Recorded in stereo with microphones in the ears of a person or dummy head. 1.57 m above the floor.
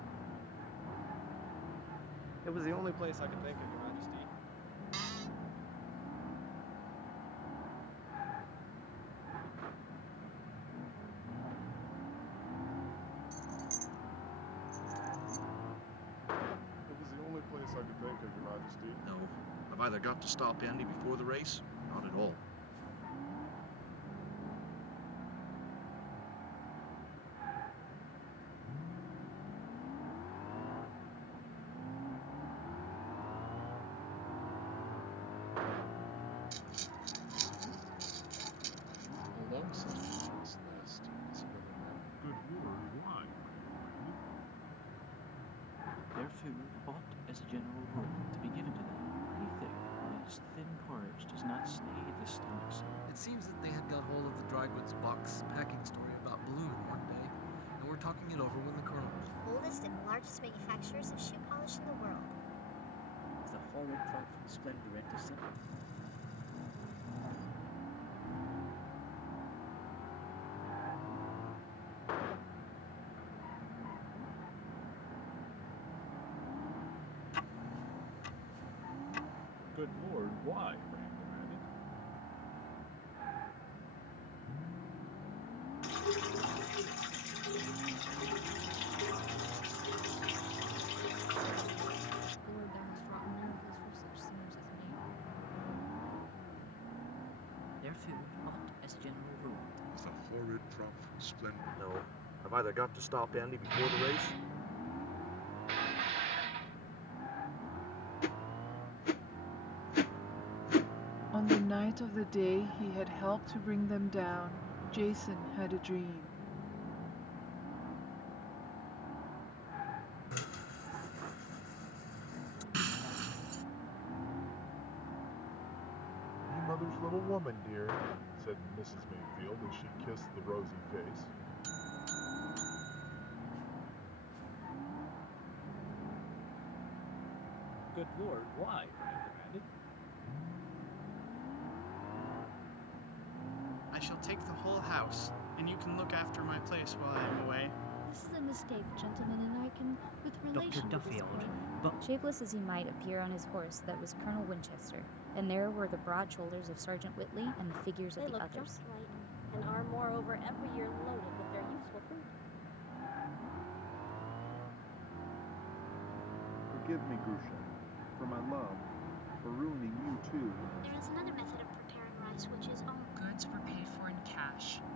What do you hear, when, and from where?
2.5 s a man speaking: 15° left (ahead or behind); by 4.8 s 60° right (ahead or behind)
4.9 s a cupboard door: 75° right (ahead or behind)
13.3 s keys jangling: 70° right (ahead or behind)
16.9 s a man speaking: 20° right (ahead or behind)
19.0 s a man speaking: 75° right (ahead or behind)
36.5 s a dropped coin: 65° right (ahead or behind)
39.3 s a man speaking: 45° right (ahead or behind)
42.0 s a man speaking: 55° left (ahead or behind)
46.2 s a man speaking: 5° left (ahead or behind)
53.1 s a man speaking: 70° left (ahead or behind)
59.2 s a woman speaking: 45° left (ahead or behind)
63.4 s a man speaking: 30° left (ahead or behind)
65.5 s a gunshot: 30° left (ahead or behind)
77.3 s ticking: 55° left (ahead or behind)
79.6 s a man speaking: 30° right (ahead or behind)
85.8 s dripping: 60° left (ahead or behind)
92.5 s a woman speaking: 75° left (ahead or behind)
97.8 s a man speaking: 55° right (ahead or behind)
99.9 s a man speaking: 65° right (ahead or behind)
101.8 s a man speaking: 15° right (ahead or behind)
103.6 s dishes clattering: 35° right (ahead or behind)
108.2 s a whoosh: 40° left (ahead or behind)
111.3 s a woman speaking: centre (ahead or behind)
120.3 s a drill: 65° left (ahead or behind)
122.7 s breaking glass: 65° right (ahead or behind)
126.5 s a man speaking: centre (ahead or behind)
131.6 s a buzzer: 75° right (ahead or behind)
137.8 s a man speaking: 30° left (ahead or behind)
143.9 s a man speaking: 80° left
148.1 s a woman speaking: 60° right (ahead or behind)
150.5 s a man speaking: 55° right (ahead or behind)
152.0 s a woman speaking: 20° right (ahead or behind)
158.2 s a woman speaking: 25° left (ahead or behind)
166.7 s a man speaking: 10° right (ahead or behind)
170.8 s a woman speaking: 80° right
173.2 s a woman speaking: 85° right